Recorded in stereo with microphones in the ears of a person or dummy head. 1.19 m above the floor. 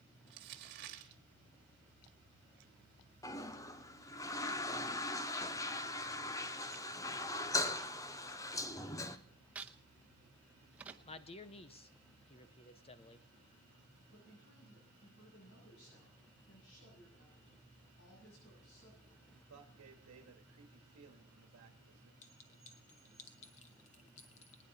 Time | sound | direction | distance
0.3 | crumpling | 50° right (ahead or behind) | 1.4 m
3.2 | a toilet flushing | 15° left (ahead or behind) | 0.6 m
9.6 | a crack | 10° right (ahead or behind) | 0.9 m
11.1 | a man speaking | 30° left (ahead or behind) | 0.8 m
14.1 | a woman speaking | 65° left (ahead or behind) | 7.5 m
19.3 | a man speaking | 80° right | 1.5 m
22.2 | a clink | 35° left (ahead or behind) | 1.3 m